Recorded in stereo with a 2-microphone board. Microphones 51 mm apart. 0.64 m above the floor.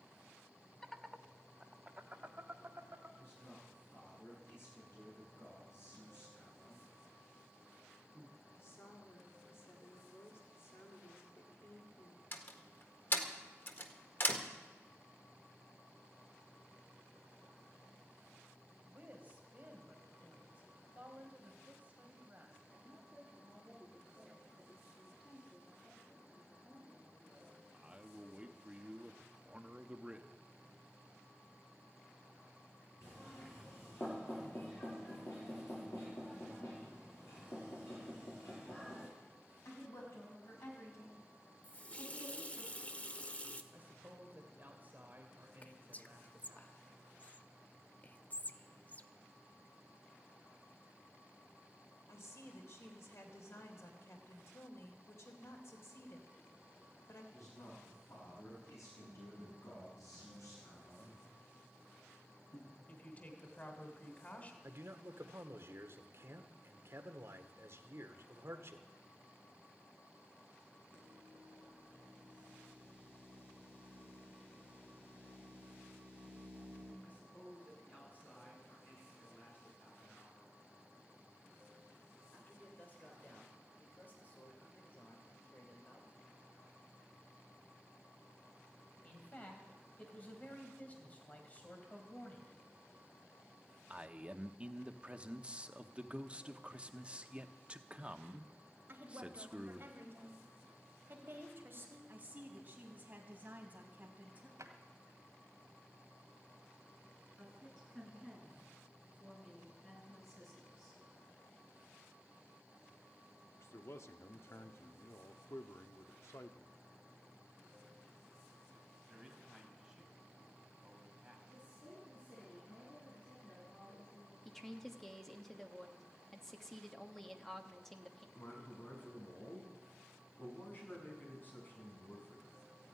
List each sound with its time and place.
0.8 s laughter: 15° left (ahead or behind), 1.0 m; by 3.1 s 45° right (ahead or behind), 1.7 m
3.2 s a man speaking: 45° left (ahead or behind), 9.5 m
8.5 s a woman speaking: 55° left (ahead or behind), 1.9 m
12.3 s a door slam: 40° left (ahead or behind), 1.6 m
18.9 s a woman speaking: 25° right (ahead or behind), 3.5 m
22.7 s a woman speaking: 10° left (ahead or behind), 9.5 m
27.7 s a man speaking: 20° right (ahead or behind), 0.9 m
33.0 s knocking: 55° left (ahead or behind), 9.5 m
39.6 s a woman speaking: 65° left (ahead or behind), 5.5 m
41.6 s a running tap: 25° left (ahead or behind), 1.0 m
43.7 s a man speaking: 35° right (ahead or behind), 2 m
45.6 s whispering: 30° left (ahead or behind), 0.7 m
52.1 s a woman speaking: 60° left (ahead or behind), 3 m
57.3 s a man speaking: 65° left (ahead or behind), 6.5 m
62.9 s a woman speaking: 30° left (ahead or behind), 2.5 m
64.6 s a man speaking: 55° right (ahead or behind), 1.6 m
70.9 s a microwave: 40° left (ahead or behind), 7 m
77.0 s a man speaking: 30° left (ahead or behind), 7.5 m
82.3 s a man speaking: 35° left (ahead or behind), 3 m
89.0 s a man speaking: 30° left (ahead or behind), 3 m
93.9 s a man speaking: 25° right (ahead or behind), 0.8 m
98.9 s a woman speaking: 40° right (ahead or behind), 4 m
102.1 s a woman speaking: 30° right (ahead or behind), 3.5 m
104.6 s a drawer: 75° right (ahead or behind), 1.7 m
107.4 s a woman speaking: 10° left (ahead or behind), 8 m
113.6 s a man speaking: 60° left (ahead or behind), 1.0 m
119.1 s a man speaking: 10° right (ahead or behind), 4 m
121.5 s a woman speaking: 35° left (ahead or behind), 6.5 m
124.5 s a woman speaking: 5° left (ahead or behind), 1.2 m
128.3 s a man speaking: 35° left (ahead or behind), 5 m